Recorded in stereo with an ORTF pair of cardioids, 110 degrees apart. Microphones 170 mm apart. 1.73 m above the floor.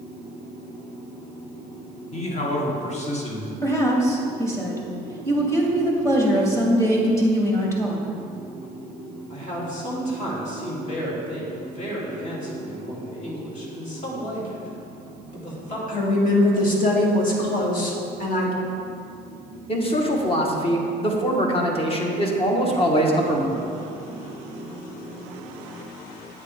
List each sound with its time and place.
2.1 s a man speaking: 40° left, 1.9 m
3.6 s a woman speaking: 15° left, 2 m
9.3 s a man speaking: 45° left, 3.5 m
15.9 s a woman speaking: 55° left, 2.5 m
19.7 s a man speaking: 35° left, 1.6 m